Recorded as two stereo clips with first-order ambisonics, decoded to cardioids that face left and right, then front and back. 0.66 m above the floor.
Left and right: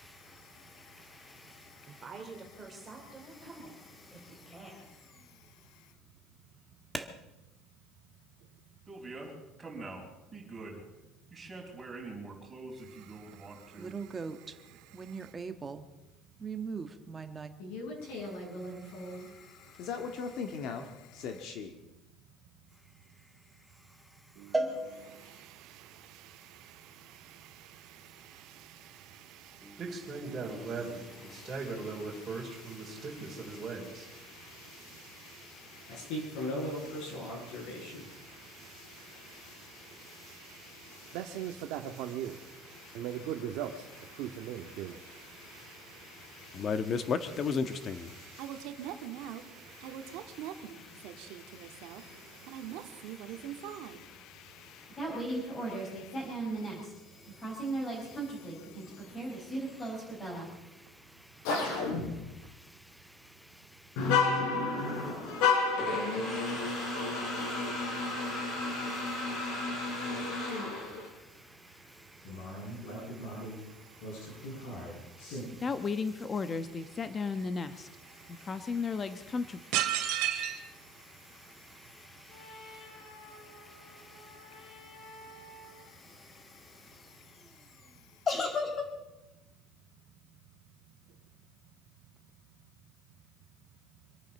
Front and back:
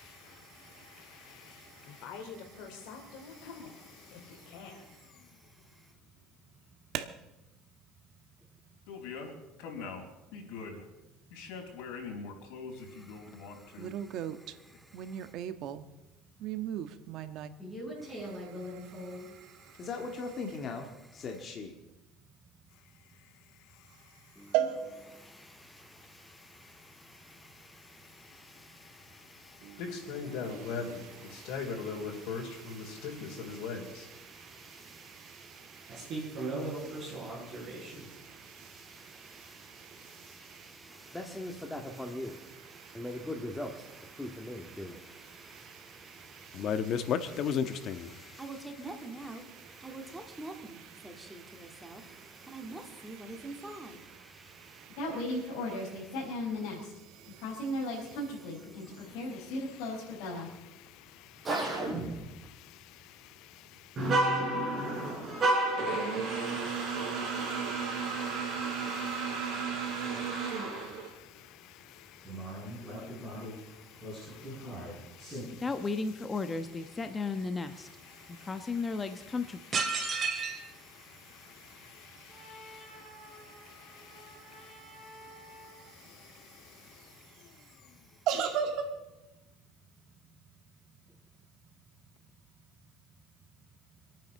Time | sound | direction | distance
1.9 | a woman speaking | 25° right | 2 m
7.0 | a clap | straight behind | 1.0 m
8.9 | a man speaking | 10° right | 4 m
13.8 | a woman speaking | 160° right | 0.9 m
17.6 | a woman speaking | 85° left | 8 m
19.8 | a man speaking | 55° left | 1.2 m
24.5 | a cowbell | 175° right | 2 m
29.8 | a man speaking | 20° right | 3 m
35.9 | a man speaking | 115° left | 8.5 m
41.1 | a man speaking | 80° right | 1.1 m
46.5 | a man speaking | 35° left | 0.9 m
48.4 | a woman speaking | 95° right | 1.5 m
54.9 | a woman speaking | 15° left | 4 m
61.5 | a whoosh | 105° left | 4.5 m
64.0 | a car horn | 110° left | 4.5 m
65.8 | a blender | 130° left | 4 m
72.2 | a man speaking | 100° left | 8 m
75.5 | a woman speaking | 50° left | 0.6 m
79.7 | dishes clattering | 115° right | 2 m
82.3 | a trumpet | 95° left | 8.5 m
88.3 | a giggle | 155° left | 1.8 m